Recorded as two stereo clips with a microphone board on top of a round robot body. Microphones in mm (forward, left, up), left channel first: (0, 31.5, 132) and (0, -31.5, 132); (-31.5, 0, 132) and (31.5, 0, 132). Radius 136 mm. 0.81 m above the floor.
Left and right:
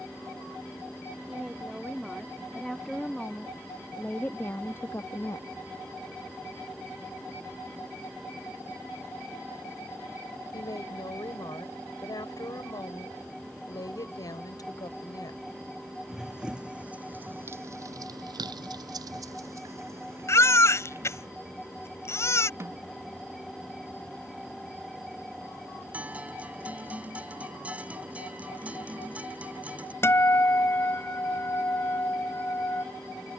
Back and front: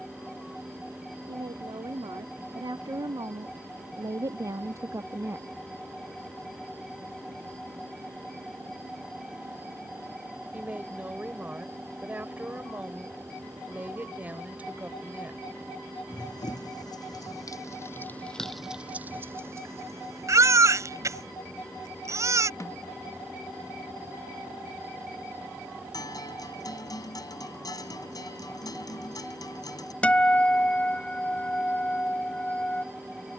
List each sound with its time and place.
1.3 s a woman speaking: 10° right; by 5.5 s 55° left
10.5 s a woman speaking: 65° left
16.1 s running footsteps: 170° right; by 21.3 s 30° right
20.3 s a baby crying: 40° left
22.6 s a snare drum: 140° right
25.9 s a guitar: 160° right
30.0 s a guitar: 115° left